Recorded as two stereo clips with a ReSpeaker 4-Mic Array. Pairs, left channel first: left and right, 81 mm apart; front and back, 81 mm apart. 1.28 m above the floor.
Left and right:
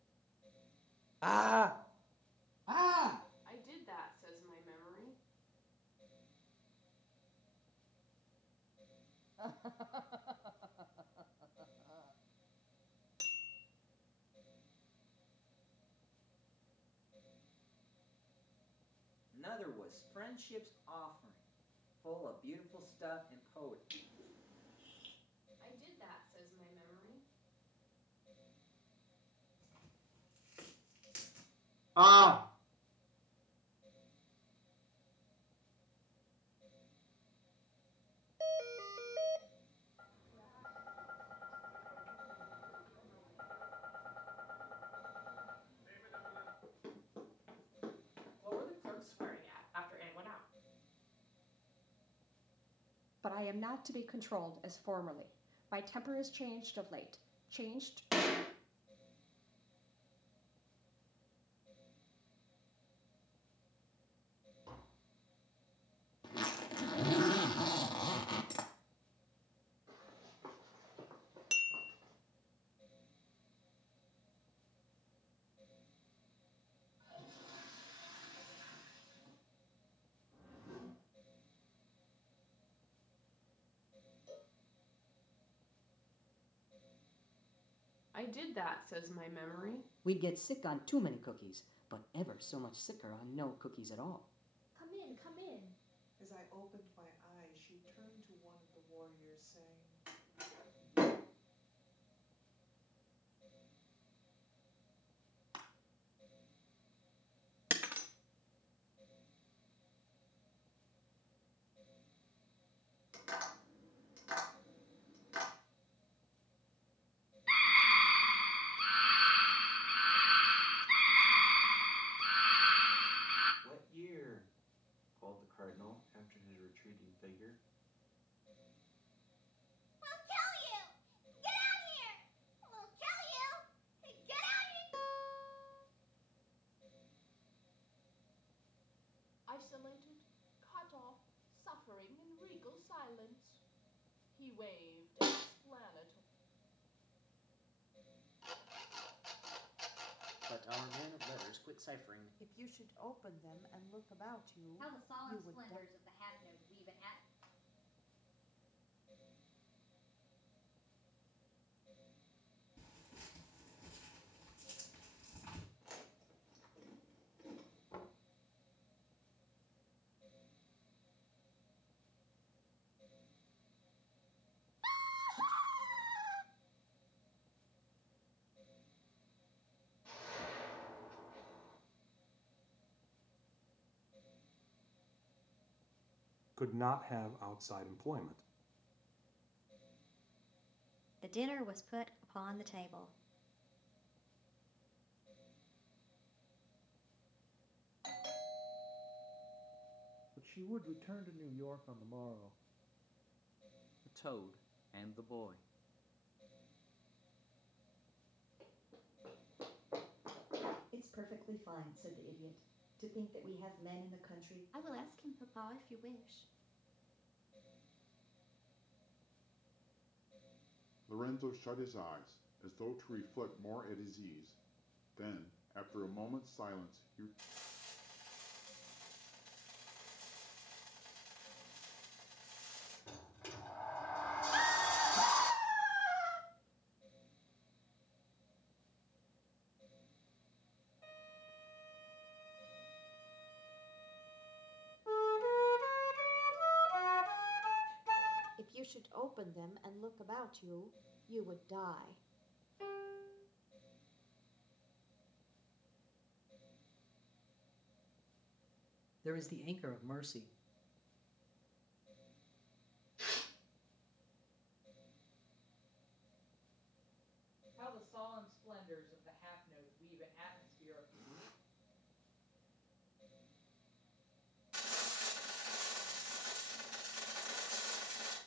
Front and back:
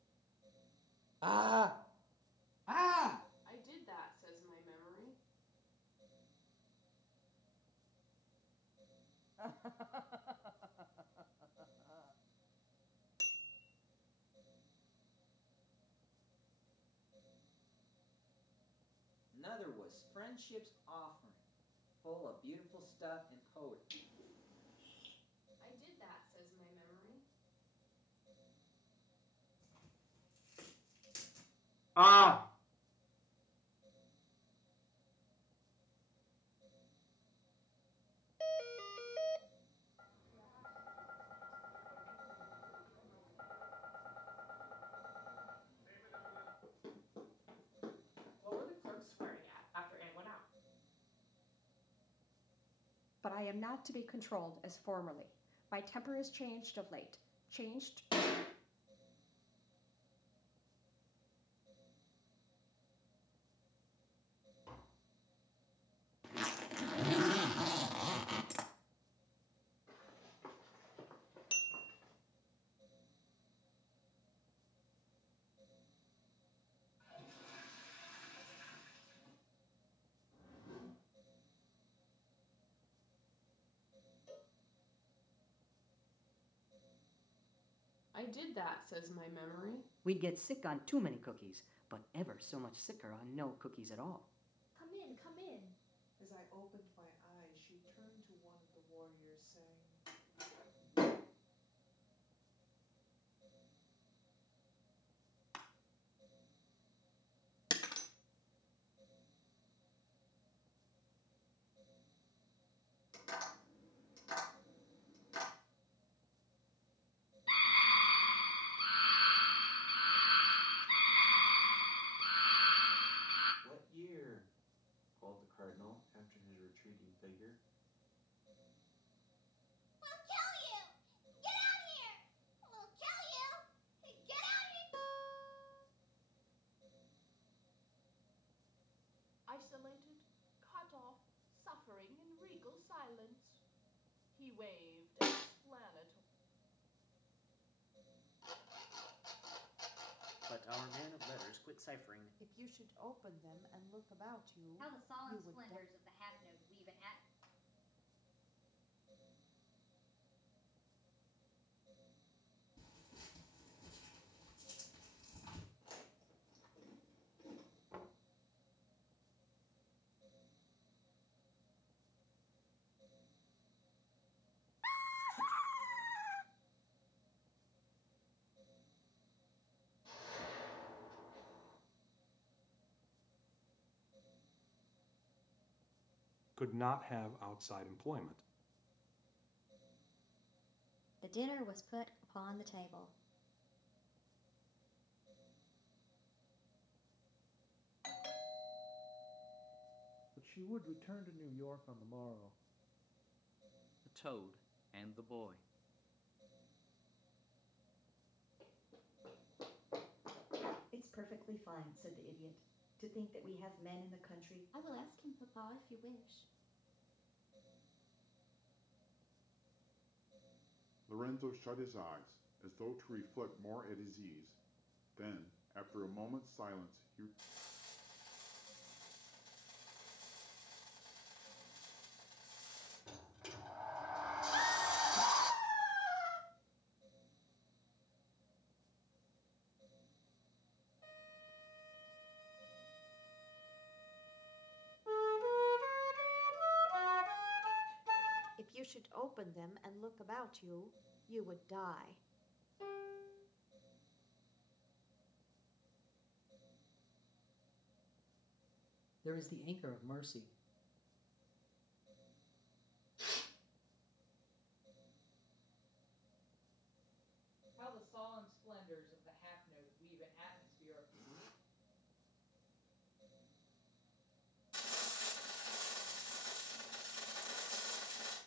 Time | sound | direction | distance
1.2 | a scream | 175° left | 0.5 m
3.5 | a woman speaking | 25° left | 6.5 m
9.4 | laughter | 120° right | 0.8 m
13.2 | a bell | 50° right | 1.4 m
19.3 | a man speaking | 35° left | 2 m
23.9 | crushing | 15° right | 3.5 m
25.6 | a woman speaking | 20° right | 7.5 m
29.6 | tearing paper | 15° right | 3.5 m
32.0 | a scream | 65° right | 0.5 m
38.4 | a doorbell | 70° right | 0.5 m
40.0 | tapping | 45° left | 4.5 m
46.6 | running footsteps | 15° left | 6 m
48.4 | a woman speaking | 5° right | 7 m
53.2 | a woman speaking | 50° right | 0.9 m
58.1 | a gunshot | straight ahead | 1.6 m
64.7 | tapping | 55° right | 3.5 m
66.2 | a zipper | 95° left | 0.9 m
69.9 | running footsteps | 45° right | 5.5 m
71.5 | a bell | 5° right | 1.5 m
77.0 | a toilet flushing | 70° right | 4.5 m
80.3 | a whoosh | straight ahead | 7.5 m
84.3 | a cowbell | 75° right | 2.5 m
88.1 | a woman speaking | 20° left | 1.5 m
90.0 | a man speaking | 105° left | 0.6 m
94.8 | a woman speaking | 35° right | 4 m
96.2 | a woman speaking | straight ahead | 5 m
100.1 | a door slam | 15° right | 3 m
105.5 | crushing | 75° right | 2 m
107.7 | breaking glass | 25° right | 1.0 m
113.1 | tapping | 15° right | 4.5 m
117.5 | a scream | 5° left | 1.2 m
123.6 | a man speaking | 30° left | 4 m
130.0 | a shout | 25° left | 1.7 m
134.9 | a guitar | 5° left | 3 m
139.5 | a woman speaking | 115° left | 1.7 m
145.2 | a snare drum | 75° right | 1.1 m
148.4 | an alarm clock | 5° left | 1.1 m
150.5 | a man speaking | 60° right | 1.1 m
152.4 | a woman speaking | 140° left | 1.0 m
154.8 | a woman speaking | 90° left | 1.8 m
157.4 | crushing | 20° right | 5 m
162.8 | tearing paper | 25° left | 7 m
165.8 | chewing | 5° right | 3 m
167.9 | knocking | 110° left | 1.4 m
174.8 | laughter | 60° right | 0.5 m
180.1 | a whoosh | 15° left | 4.5 m
186.6 | a man speaking | 105° right | 0.6 m
191.2 | a woman speaking | 10° right | 0.7 m
198.0 | a doorbell | 65° right | 5 m
200.4 | a man speaking | 50° right | 0.6 m
204.1 | a man speaking | 100° left | 0.5 m
208.6 | running footsteps | 10° right | 4.5 m
210.9 | a woman speaking | 70° right | 1.7 m
214.7 | a woman speaking | 5° left | 1.6 m
221.1 | a man speaking | 125° left | 0.6 m
227.4 | frying | 10° left | 6.5 m
233.1 | a sliding door | 115° left | 1.1 m
234.5 | laughter | 15° right | 2 m
241.0 | a violin | 35° left | 5.5 m
245.1 | a flute | 135° left | 1.4 m
248.6 | a woman speaking | 95° right | 0.7 m
252.8 | a piano | 5° left | 5 m
259.2 | a man speaking | 5° left | 1.1 m
263.2 | tearing paper | 15° left | 6 m
267.8 | a woman speaking | 15° right | 5 m
271.1 | a zipper | 20° right | 6 m
274.7 | frying | 15° right | 7.5 m